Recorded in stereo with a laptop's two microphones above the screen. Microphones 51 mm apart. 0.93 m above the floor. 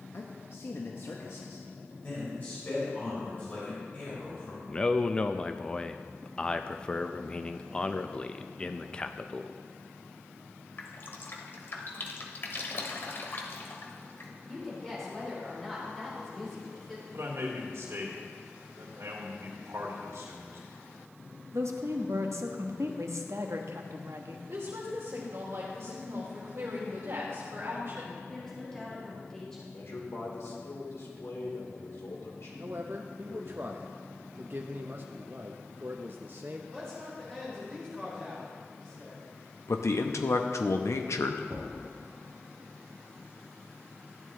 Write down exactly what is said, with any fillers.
I've seen them in circuses. Then sped onwards like an arrow from... No, no, my boy. I prefer remaining honorably in the capital. You can guess whether or not that was music to the... But I may be mistaken. That I only need part of the student. Those plain words so completely staggered Captain Raggy. This was the signal, like the signal for clearing the decks for action. There's no doubt about the danger. Measured by the skill displayed and the result achieved. However, he would try. Forgive me, must be right, for it was the same. Let's knock the heads of these cards out. But the intellectual nature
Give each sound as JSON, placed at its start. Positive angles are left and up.
{"t": 0.1, "sound": "a man speaking", "side_deg": 55, "distance_m": 0.8}
{"t": 2.0, "sound": "a man speaking", "side_deg": 40, "distance_m": 3.5}
{"t": 4.7, "sound": "a man speaking", "side_deg": 20, "distance_m": 0.6}
{"t": 10.8, "sound": "dripping", "side_deg": 50, "distance_m": 1.0}
{"t": 14.5, "sound": "a woman speaking", "side_deg": 10, "distance_m": 3.0}
{"t": 17.1, "sound": "a man speaking", "side_deg": -85, "distance_m": 2.5}
{"t": 21.5, "sound": "a woman speaking", "side_deg": -80, "distance_m": 1.0}
{"t": 24.5, "sound": "a woman speaking", "side_deg": -65, "distance_m": 2.0}
{"t": 28.3, "sound": "a woman speaking", "side_deg": 10, "distance_m": 1.8}
{"t": 29.7, "sound": "a man speaking", "side_deg": 75, "distance_m": 3.0}
{"t": 32.6, "sound": "a man speaking", "side_deg": -45, "distance_m": 0.6}
{"t": 36.7, "sound": "a man speaking", "side_deg": 15, "distance_m": 4.0}
{"t": 39.7, "sound": "a man speaking", "side_deg": 75, "distance_m": 0.8}
{"t": 41.5, "sound": "a thud", "side_deg": 25, "distance_m": 2.5}